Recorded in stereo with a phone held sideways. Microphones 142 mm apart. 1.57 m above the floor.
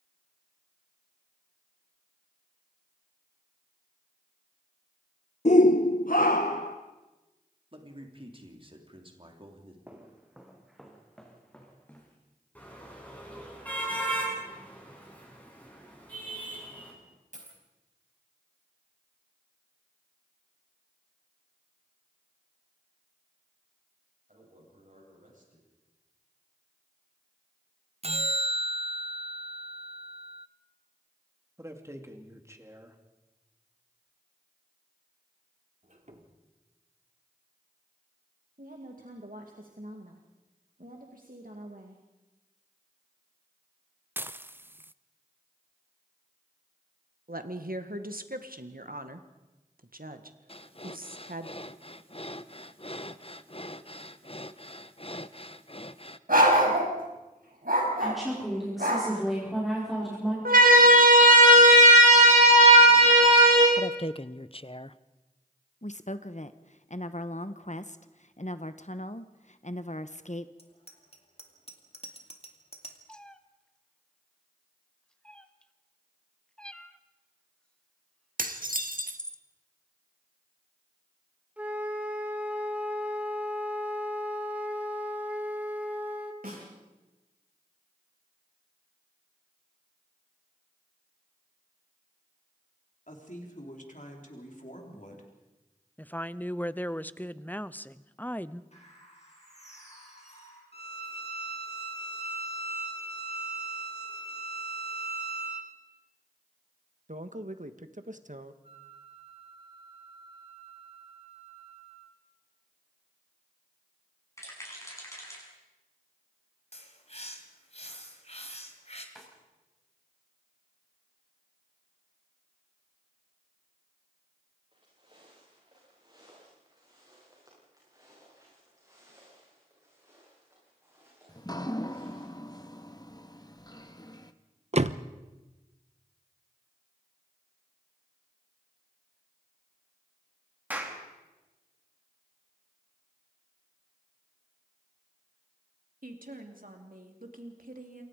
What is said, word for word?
Let me repeat to you, said Prince Michael. I don't want Bernard arrested. Could I have taken your chair? We had no time to watch this phenomenon. We had to proceed on our way. Let me hear her description, Your Honor. The judge, who had... I chuckled excessively when I thought of my... Could have taken your chair. We spoke of it, and of our long quest, and of our tunnel, and of our escape. A thief who was trying to reform would. If I knew where there was good mousing, I'd... So Uncle Wiggily picked up a stone. He turns on me, looking pitying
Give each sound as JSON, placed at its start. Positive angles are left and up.
{"t": 5.5, "sound": "a shout", "side_deg": 55, "distance_m": 0.5}
{"t": 7.7, "sound": "a man speaking", "side_deg": -40, "distance_m": 3.5}
{"t": 9.9, "sound": "footsteps", "side_deg": -10, "distance_m": 4.0}
{"t": 12.6, "sound": "a car horn", "side_deg": 10, "distance_m": 7.5}
{"t": 17.3, "sound": "a dropped coin", "side_deg": -60, "distance_m": 5.0}
{"t": 24.3, "sound": "a man speaking", "side_deg": -65, "distance_m": 8.5}
{"t": 28.0, "sound": "a bell", "side_deg": -45, "distance_m": 0.6}
{"t": 31.6, "sound": "a man speaking", "side_deg": -20, "distance_m": 2.5}
{"t": 35.8, "sound": "a squeak", "side_deg": -55, "distance_m": 2.5}
{"t": 38.6, "sound": "a woman speaking", "side_deg": -75, "distance_m": 2.5}
{"t": 44.2, "sound": "dishes clattering", "side_deg": -15, "distance_m": 0.6}
{"t": 47.3, "sound": "a woman speaking", "side_deg": -90, "distance_m": 1.7}
{"t": 50.5, "sound": "breathing", "side_deg": 40, "distance_m": 0.7}
{"t": 56.3, "sound": "a dog barking", "side_deg": -80, "distance_m": 5.0}
{"t": 58.0, "sound": "a woman speaking", "side_deg": 0, "distance_m": 5.0}
{"t": 60.5, "sound": "a siren", "side_deg": -85, "distance_m": 2.5}
{"t": 63.8, "sound": "a man speaking", "side_deg": 40, "distance_m": 0.7}
{"t": 65.8, "sound": "a woman speaking", "side_deg": 55, "distance_m": 0.8}
{"t": 70.6, "sound": "a bicycle bell", "side_deg": 45, "distance_m": 2.5}
{"t": 73.1, "sound": "a cat meowing", "side_deg": 5, "distance_m": 0.9}
{"t": 78.4, "sound": "dishes clattering", "side_deg": -70, "distance_m": 1.9}
{"t": 81.6, "sound": "a flute", "side_deg": -10, "distance_m": 2.5}
{"t": 86.4, "sound": "a snare drum", "side_deg": -80, "distance_m": 9.5}
{"t": 93.1, "sound": "a woman speaking", "side_deg": 60, "distance_m": 4.0}
{"t": 96.0, "sound": "a woman speaking", "side_deg": 10, "distance_m": 0.7}
{"t": 98.7, "sound": "a bird", "side_deg": 50, "distance_m": 6.0}
{"t": 100.7, "sound": "a violin", "side_deg": 45, "distance_m": 4.5}
{"t": 107.1, "sound": "a man speaking", "side_deg": -60, "distance_m": 1.3}
{"t": 108.6, "sound": "a flute", "side_deg": -45, "distance_m": 5.5}
{"t": 114.4, "sound": "a rattle", "side_deg": 20, "distance_m": 7.0}
{"t": 116.7, "sound": "a bird", "side_deg": 50, "distance_m": 2.5}
{"t": 119.2, "sound": "a drawer", "side_deg": 5, "distance_m": 6.0}
{"t": 124.7, "sound": "footsteps", "side_deg": -40, "distance_m": 9.5}
{"t": 131.3, "sound": "dripping", "side_deg": 25, "distance_m": 1.0}
{"t": 134.7, "sound": "a door slam", "side_deg": -50, "distance_m": 0.8}
{"t": 140.7, "sound": "a clap", "side_deg": -10, "distance_m": 3.0}
{"t": 146.0, "sound": "a woman speaking", "side_deg": -75, "distance_m": 3.0}